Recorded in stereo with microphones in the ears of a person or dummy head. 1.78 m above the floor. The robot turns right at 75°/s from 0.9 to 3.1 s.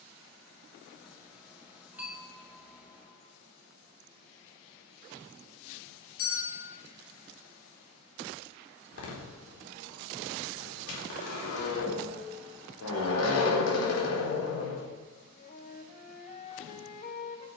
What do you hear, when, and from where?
1.9 s a bell: 15° right, 2.5 m; by 3.3 s 75° left, 2.5 m
6.2 s a bell: 80° left, 5 m
8.9 s a door slam: 80° left, 4.5 m
15.2 s a flute: 40° left (ahead or behind), 1.5 m